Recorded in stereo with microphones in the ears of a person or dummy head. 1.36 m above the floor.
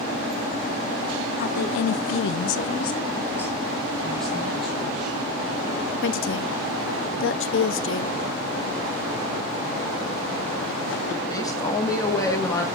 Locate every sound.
1.4 s a woman speaking: 55° left (ahead or behind), 0.8 m; by 5.4 s centre (ahead or behind), 2.5 m
6.0 s a woman speaking: 60° left (ahead or behind), 0.9 m
11.3 s a man speaking: 15° left (ahead or behind), 1.5 m